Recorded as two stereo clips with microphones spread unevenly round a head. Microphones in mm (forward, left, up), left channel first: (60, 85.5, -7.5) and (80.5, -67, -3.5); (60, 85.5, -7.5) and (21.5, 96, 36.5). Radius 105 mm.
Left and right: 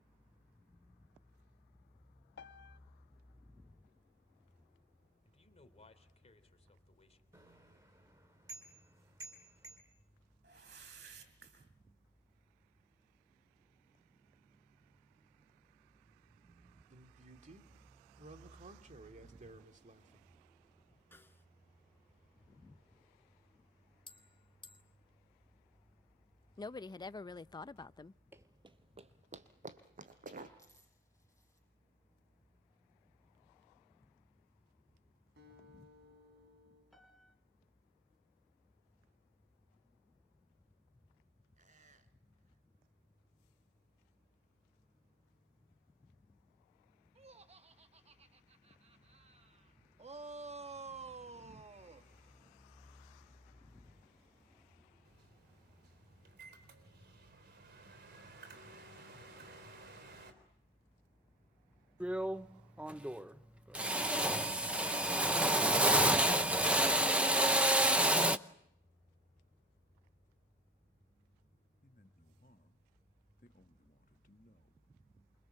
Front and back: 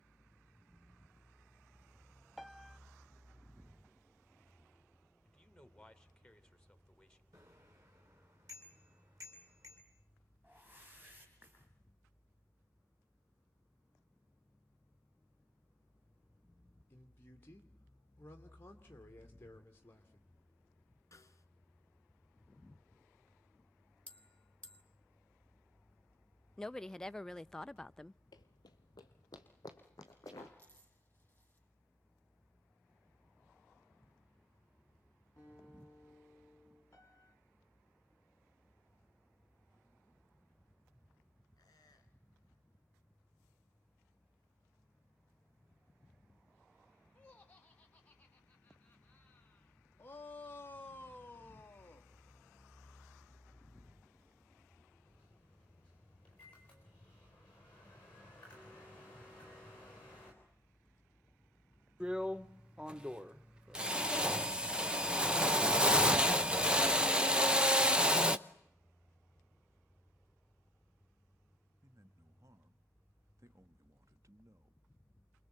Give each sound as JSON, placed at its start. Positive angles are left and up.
{"t": 2.4, "sound": "a piano", "azimuth_deg": 105, "distance_m": 0.6}
{"t": 5.2, "sound": "a man speaking", "azimuth_deg": 50, "distance_m": 3.5}
{"t": 7.3, "sound": "a bicycle bell", "azimuth_deg": -160, "distance_m": 2.5}
{"t": 10.4, "sound": "a whoosh", "azimuth_deg": -125, "distance_m": 3.0}
{"t": 16.9, "sound": "a man speaking", "azimuth_deg": -45, "distance_m": 2.5}
{"t": 21.1, "sound": "a snare drum", "azimuth_deg": 20, "distance_m": 1.8}
{"t": 24.1, "sound": "a bell", "azimuth_deg": 40, "distance_m": 2.5}
{"t": 26.6, "sound": "a woman speaking", "azimuth_deg": 35, "distance_m": 0.5}
{"t": 28.3, "sound": "running footsteps", "azimuth_deg": -20, "distance_m": 1.0}
{"t": 30.6, "sound": "a dropped coin", "azimuth_deg": 25, "distance_m": 7.5}
{"t": 35.4, "sound": "a guitar", "azimuth_deg": -85, "distance_m": 8.0}
{"t": 36.9, "sound": "a piano", "azimuth_deg": 5, "distance_m": 3.5}
{"t": 41.6, "sound": "a squeak", "azimuth_deg": -55, "distance_m": 1.8}
{"t": 47.1, "sound": "laughter", "azimuth_deg": -35, "distance_m": 0.9}
{"t": 50.0, "sound": "a shout", "azimuth_deg": -35, "distance_m": 1.3}
{"t": 55.0, "sound": "a microwave", "azimuth_deg": -75, "distance_m": 3.5}
{"t": 62.0, "sound": "a drill", "azimuth_deg": -5, "distance_m": 0.9}
{"t": 71.8, "sound": "a man speaking", "azimuth_deg": 150, "distance_m": 1.1}